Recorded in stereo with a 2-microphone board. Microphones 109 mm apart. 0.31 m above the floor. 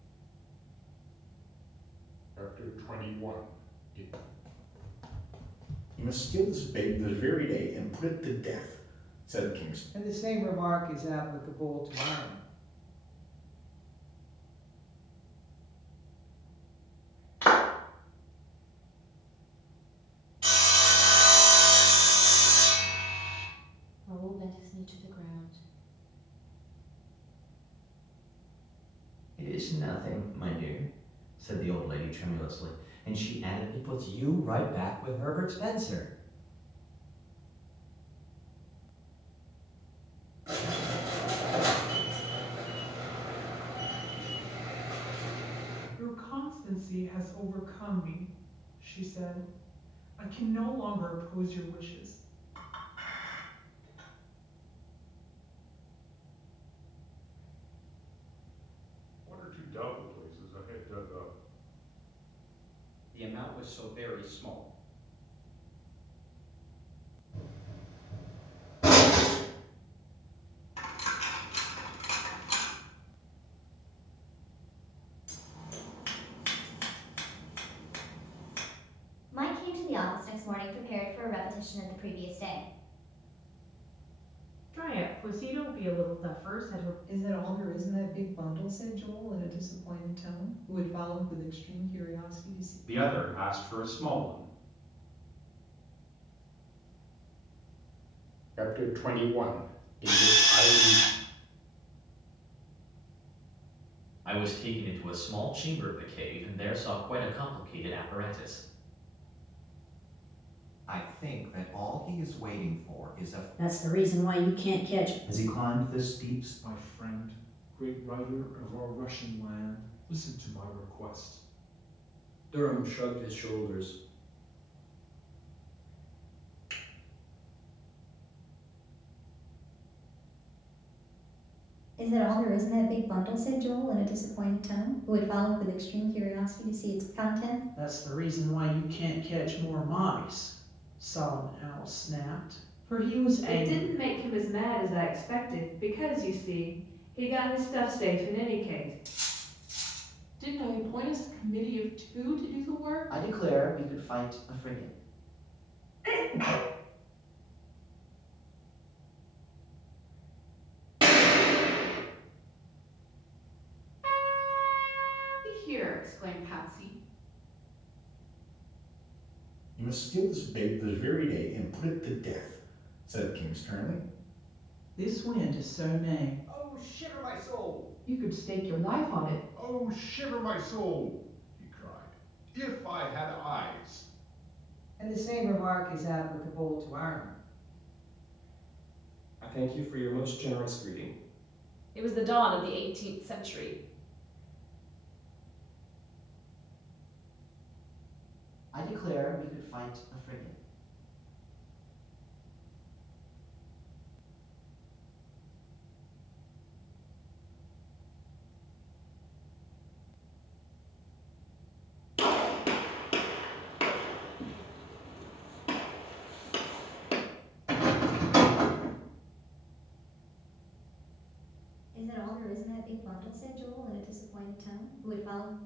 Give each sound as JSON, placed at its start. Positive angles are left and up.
{"t": 2.4, "sound": "a man speaking", "side_deg": -5, "distance_m": 1.7}
{"t": 4.1, "sound": "running footsteps", "side_deg": -20, "distance_m": 1.0}
{"t": 6.0, "sound": "a man speaking", "side_deg": 20, "distance_m": 1.5}
{"t": 9.9, "sound": "a man speaking", "side_deg": 5, "distance_m": 0.9}
{"t": 11.9, "sound": "a camera shutter", "side_deg": -35, "distance_m": 1.0}
{"t": 17.4, "sound": "a clap", "side_deg": 20, "distance_m": 0.8}
{"t": 20.4, "sound": "sawing", "side_deg": -55, "distance_m": 0.9}
{"t": 24.1, "sound": "a woman speaking", "side_deg": -40, "distance_m": 1.3}
{"t": 29.4, "sound": "a man speaking", "side_deg": 10, "distance_m": 1.4}
{"t": 33.7, "sound": "a man speaking", "side_deg": 20, "distance_m": 1.6}
{"t": 40.5, "sound": "a squeak", "side_deg": -25, "distance_m": 0.8}
{"t": 46.0, "sound": "a woman speaking", "side_deg": 10, "distance_m": 1.5}
{"t": 52.5, "sound": "a clink", "side_deg": 60, "distance_m": 1.4}
{"t": 59.3, "sound": "a man speaking", "side_deg": -25, "distance_m": 0.9}
{"t": 63.1, "sound": "a man speaking", "side_deg": -20, "distance_m": 0.8}
{"t": 67.3, "sound": "a pop", "side_deg": 30, "distance_m": 1.6}
{"t": 70.8, "sound": "a dropped coin", "side_deg": 75, "distance_m": 0.6}
{"t": 75.3, "sound": "scissors", "side_deg": 20, "distance_m": 1.1}
{"t": 79.3, "sound": "a woman speaking", "side_deg": 20, "distance_m": 1.0}
{"t": 84.7, "sound": "a woman speaking", "side_deg": -15, "distance_m": 1.7}
{"t": 87.1, "sound": "a woman speaking", "side_deg": 20, "distance_m": 1.5}
{"t": 92.8, "sound": "a man speaking", "side_deg": 10, "distance_m": 1.5}
{"t": 98.6, "sound": "a man speaking", "side_deg": -20, "distance_m": 0.9}
{"t": 100.0, "sound": "a drill", "side_deg": 40, "distance_m": 0.9}
{"t": 104.2, "sound": "a man speaking", "side_deg": -10, "distance_m": 1.0}
{"t": 110.9, "sound": "a man speaking", "side_deg": 20, "distance_m": 1.5}
{"t": 113.6, "sound": "a woman speaking", "side_deg": 20, "distance_m": 1.0}
{"t": 115.3, "sound": "a man speaking", "side_deg": 15, "distance_m": 1.6}
{"t": 116.6, "sound": "a man speaking", "side_deg": 15, "distance_m": 1.4}
{"t": 122.5, "sound": "a man speaking", "side_deg": 15, "distance_m": 0.9}
{"t": 126.7, "sound": "a finger snap", "side_deg": 30, "distance_m": 1.3}
{"t": 132.0, "sound": "a woman speaking", "side_deg": -20, "distance_m": 0.9}
{"t": 137.8, "sound": "a woman speaking", "side_deg": 5, "distance_m": 1.2}
{"t": 143.5, "sound": "a woman speaking", "side_deg": 25, "distance_m": 1.3}
{"t": 149.1, "sound": "cutlery clinking", "side_deg": -15, "distance_m": 1.0}
{"t": 150.4, "sound": "a woman speaking", "side_deg": -40, "distance_m": 1.1}
{"t": 153.1, "sound": "a man speaking", "side_deg": 45, "distance_m": 1.3}
{"t": 156.0, "sound": "a sneeze", "side_deg": 15, "distance_m": 1.1}
{"t": 161.0, "sound": "an explosion", "side_deg": -45, "distance_m": 0.8}
{"t": 164.0, "sound": "a trumpet", "side_deg": 25, "distance_m": 1.4}
{"t": 165.4, "sound": "a woman speaking", "side_deg": -15, "distance_m": 1.2}
{"t": 169.8, "sound": "a man speaking", "side_deg": 40, "distance_m": 1.8}
{"t": 175.0, "sound": "a woman speaking", "side_deg": 40, "distance_m": 2.0}
{"t": 176.5, "sound": "a man speaking", "side_deg": -35, "distance_m": 1.0}
{"t": 178.1, "sound": "a woman speaking", "side_deg": 15, "distance_m": 1.5}
{"t": 179.6, "sound": "a man speaking", "side_deg": 0, "distance_m": 0.9}
{"t": 185.0, "sound": "a man speaking", "side_deg": 10, "distance_m": 1.7}
{"t": 189.4, "sound": "a man speaking", "side_deg": 25, "distance_m": 1.3}
{"t": 191.9, "sound": "a woman speaking", "side_deg": 0, "distance_m": 1.0}
{"t": 198.7, "sound": "a man speaking", "side_deg": 45, "distance_m": 1.9}
{"t": 212.2, "sound": "a gunshot", "side_deg": 65, "distance_m": 0.7}
{"t": 217.7, "sound": "a rattle", "side_deg": -25, "distance_m": 1.4}
{"t": 221.9, "sound": "a woman speaking", "side_deg": 20, "distance_m": 1.5}